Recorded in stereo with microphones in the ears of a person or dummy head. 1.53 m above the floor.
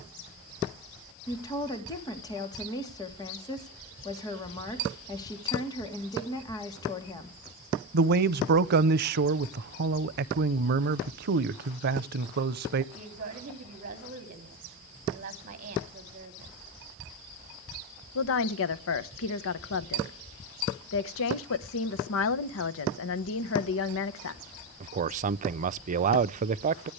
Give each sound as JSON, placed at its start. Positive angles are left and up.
{"t": 1.3, "sound": "a woman speaking", "side_deg": 20, "distance_m": 3.0}
{"t": 7.9, "sound": "a man speaking", "side_deg": -55, "distance_m": 0.7}
{"t": 12.9, "sound": "a woman speaking", "side_deg": -40, "distance_m": 3.0}
{"t": 18.1, "sound": "a woman speaking", "side_deg": 75, "distance_m": 1.2}
{"t": 24.8, "sound": "a man speaking", "side_deg": -40, "distance_m": 0.5}